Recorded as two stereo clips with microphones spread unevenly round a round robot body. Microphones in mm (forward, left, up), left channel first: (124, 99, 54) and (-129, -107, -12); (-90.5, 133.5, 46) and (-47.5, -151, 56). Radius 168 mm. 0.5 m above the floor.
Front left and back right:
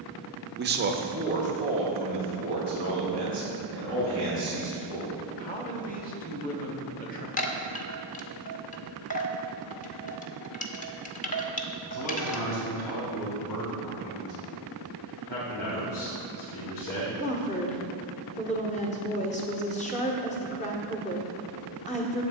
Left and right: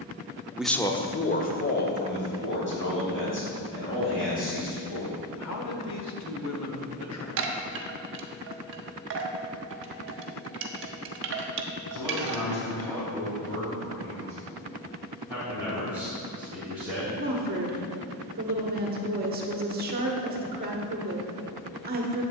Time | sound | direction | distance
0.6 | a man speaking | 165° right | 0.9 m
5.4 | a man speaking | 110° left | 1.7 m
7.4 | a chime | 35° right | 0.8 m
11.9 | a man speaking | 15° left | 3.5 m
15.3 | a man speaking | 10° left | 3.5 m
17.2 | a woman speaking | 35° right | 1.5 m